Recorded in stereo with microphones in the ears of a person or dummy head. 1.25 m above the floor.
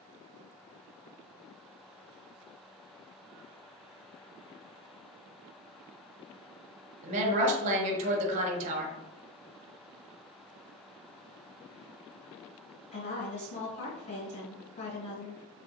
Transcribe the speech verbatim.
The men rushed Lanyard toward the conning tower. And I, the small part phantom, cried another.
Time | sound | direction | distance
7.0 | a woman speaking | 35° right (ahead or behind) | 0.9 m
12.9 | a woman speaking | 35° left (ahead or behind) | 1.4 m